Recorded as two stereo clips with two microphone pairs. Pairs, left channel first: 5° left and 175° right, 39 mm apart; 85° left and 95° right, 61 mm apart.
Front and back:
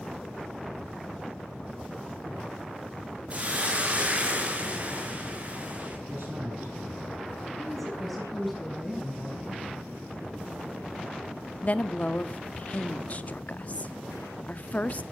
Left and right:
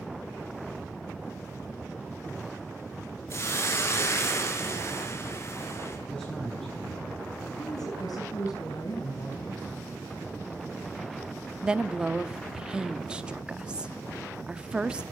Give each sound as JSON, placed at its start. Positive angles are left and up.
{"t": 3.3, "sound": "a hiss", "azimuth_deg": 130, "distance_m": 5.0}
{"t": 6.1, "sound": "a man speaking", "azimuth_deg": 155, "distance_m": 6.0}
{"t": 7.6, "sound": "a woman speaking", "azimuth_deg": 95, "distance_m": 5.5}
{"t": 11.6, "sound": "a woman speaking", "azimuth_deg": -25, "distance_m": 1.0}